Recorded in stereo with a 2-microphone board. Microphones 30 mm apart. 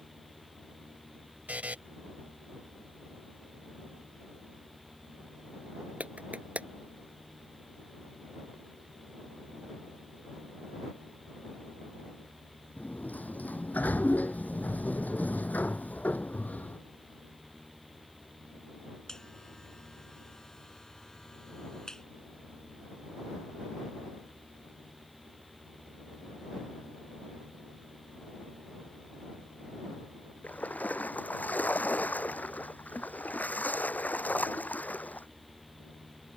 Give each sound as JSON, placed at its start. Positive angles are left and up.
{"t": 1.5, "sound": "a buzzer", "side_deg": -70}
{"t": 6.0, "sound": "a clap", "side_deg": -60}
{"t": 12.8, "sound": "a sliding door", "side_deg": 85}
{"t": 19.1, "sound": "a buzzer", "side_deg": 20}
{"t": 30.4, "sound": "a splash", "side_deg": 85}